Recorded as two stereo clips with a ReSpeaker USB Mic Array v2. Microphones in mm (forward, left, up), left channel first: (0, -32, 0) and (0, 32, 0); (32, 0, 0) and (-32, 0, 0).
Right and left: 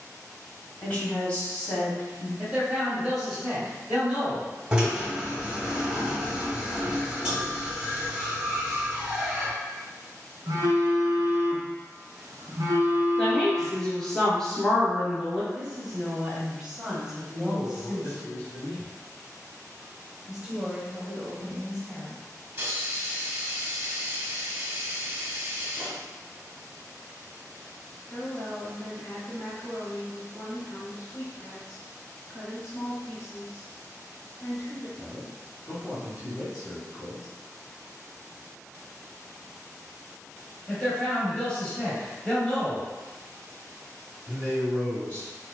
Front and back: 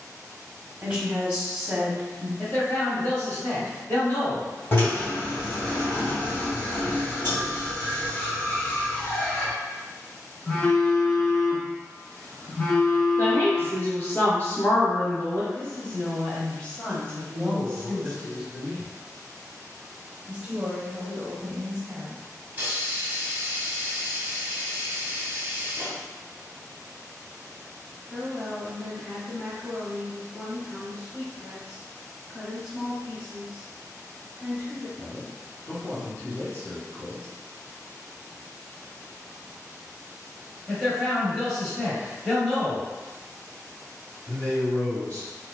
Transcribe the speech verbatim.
And she has said, if they're found, they'll suspect. They'll know. The Hankses was some smarter and going, this is Noah and her son, so he won't see the tools for me. Mister Lorry held it open in his hand. Farewell, and then add the macaroni with one pound of sweetbreads, cut in small pieces, and two potatoes. Don't want them too late, sir, of course. If they're found, they'll suspect. They'll know. And they arose,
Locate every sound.
0.8 s a woman speaking: 130° right, 1.2 m
2.4 s a man speaking: 25° left, 1.7 m
4.7 s a drill: 20° left, 1.7 m
10.5 s a phone buzzing: 75° left, 0.5 m
13.2 s a woman speaking: 15° right, 1.1 m
15.5 s a woman speaking: 30° left, 1.0 m
17.3 s a man speaking: 100° right, 1.2 m
20.3 s a woman speaking: 145° left, 0.9 m
22.5 s a hiss: 130° left, 0.6 m
28.1 s a woman speaking: 65° right, 1.2 m
35.0 s a man speaking: 15° left, 1.7 m
40.7 s a man speaking: 70° right, 1.2 m
44.3 s a man speaking: 45° right, 1.7 m